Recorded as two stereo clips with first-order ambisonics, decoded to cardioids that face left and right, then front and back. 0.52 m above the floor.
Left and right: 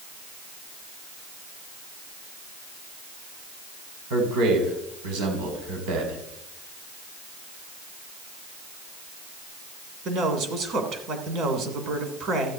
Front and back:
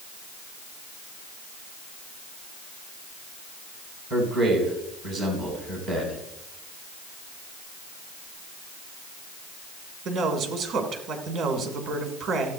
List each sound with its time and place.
4.1 s a man speaking: 100° right, 3 m
10.1 s a man speaking: 125° right, 2 m